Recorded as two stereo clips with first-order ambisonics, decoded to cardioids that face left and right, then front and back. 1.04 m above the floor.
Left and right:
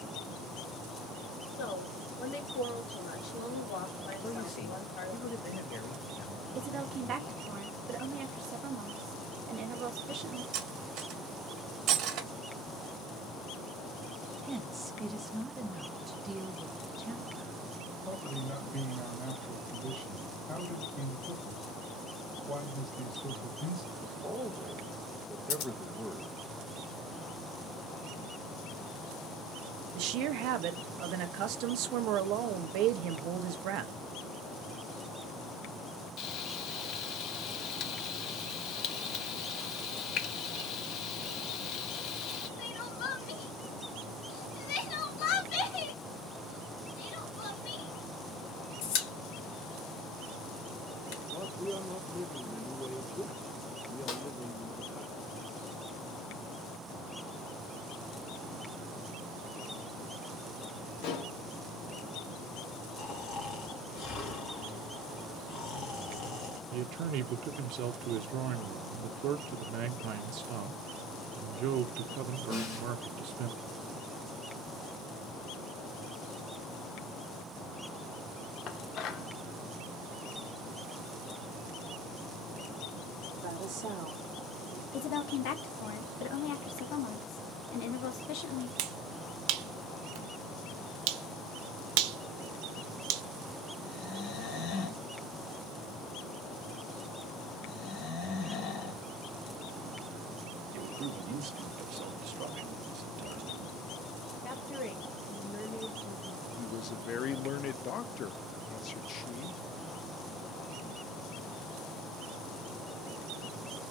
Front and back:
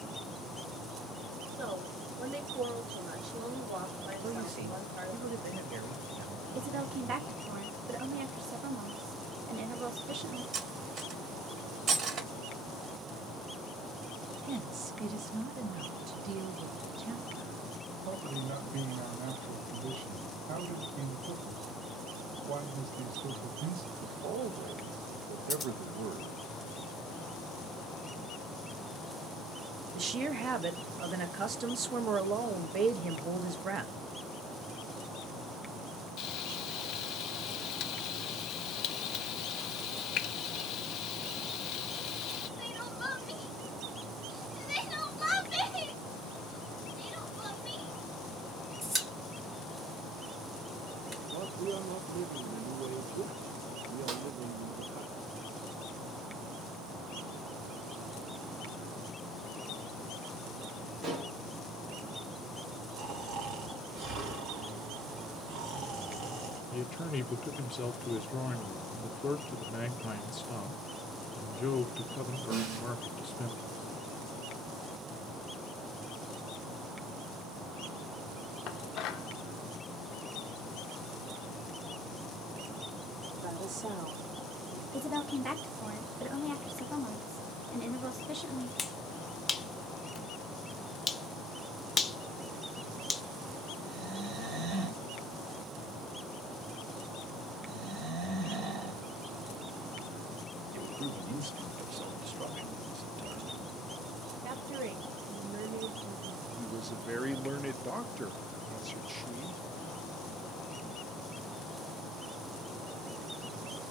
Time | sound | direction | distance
1.6 | a woman speaking | 120° left | 2.5 m
4.2 | a man speaking | 155° left | 2 m
6.5 | a woman speaking | 145° right | 1.5 m
10.5 | cutlery clinking | 130° right | 1.5 m
14.4 | a woman speaking | 175° right | 0.6 m
18.0 | a man speaking | 175° left | 2 m
24.0 | a man speaking | straight behind | 0.8 m
25.5 | scissors | 80° left | 2 m
29.9 | a woman speaking | 120° right | 0.9 m
36.2 | frying | 45° left | 0.8 m
42.6 | crying | 85° left | 1.7 m
48.8 | a pop | 100° left | 2.0 m
51.3 | a man speaking | 170° left | 0.5 m
54.1 | a snare drum | 135° left | 1.7 m
61.0 | dishes clattering | 120° left | 1.6 m
63.0 | snoring | 140° left | 2 m
66.7 | a man speaking | 75° right | 0.7 m
72.5 | a snare drum | 145° left | 1.9 m
78.7 | dishes clattering | 40° left | 0.6 m
83.4 | a woman speaking | 135° right | 1.6 m
84.9 | a woman speaking | 100° left | 1.5 m
88.8 | a finger snap | 75° right | 0.8 m
93.8 | snoring | 125° left | 1.6 m
100.7 | a man speaking | 130° right | 1.2 m
104.4 | a woman speaking | 160° left | 1.4 m
106.6 | a man speaking | 100° left | 0.5 m